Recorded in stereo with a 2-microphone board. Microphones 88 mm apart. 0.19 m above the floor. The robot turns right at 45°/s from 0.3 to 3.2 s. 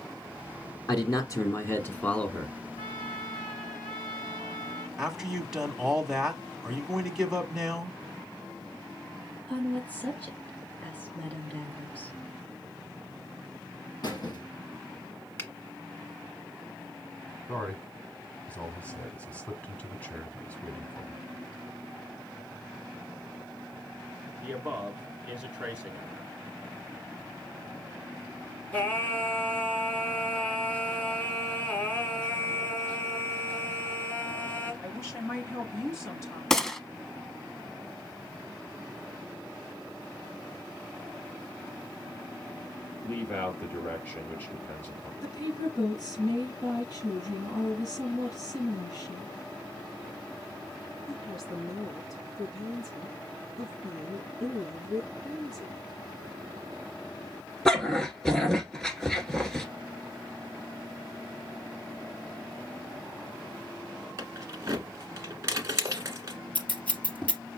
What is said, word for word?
I did not turn my head to follow her. After you've done all that, are you going to give up now? On what subject? Asked Madame Danvers. Sorry, is all he said as he slipped into the chair that was waiting for him. The above is a tracing error. I wish I might help you sometime. Leave out the direction which depends upon it. The paper boats made by children are of a somewhat similar shape. It has the merit for Pansy of being in love with Pansy.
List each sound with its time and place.
0.9 s a man speaking: 105° left, 1.6 m; by 2.5 s straight behind, 1.6 m
2.8 s a trumpet: 55° left (ahead or behind), 4.5 m; by 4.9 s 35° left (ahead or behind), 4.5 m
5.0 s a man speaking: 10° right (ahead or behind), 1.1 m
9.5 s a woman speaking: 20° left (ahead or behind), 4 m
14.0 s a squeak: 50° left (ahead or behind), 1.9 m
15.4 s a finger snap: 20° left (ahead or behind), 1.5 m
17.5 s a man speaking: 15° left (ahead or behind), 1.2 m
24.4 s a man speaking: 15° right (ahead or behind), 1.1 m
28.7 s singing: 15° left (ahead or behind), 1.5 m
34.8 s a woman speaking: 30° left (ahead or behind), 3 m
36.5 s a gunshot: 5° left (ahead or behind), 0.7 m
43.0 s a man speaking: 20° left (ahead or behind), 3.5 m
45.2 s a woman speaking: 45° left (ahead or behind), 2.5 m
51.1 s a woman speaking: 45° left (ahead or behind), 4.5 m
57.6 s a dog barking: 5° left (ahead or behind), 1.0 m
64.2 s keys jangling: 40° right (ahead or behind), 1.3 m
66.5 s scissors: 15° left (ahead or behind), 2 m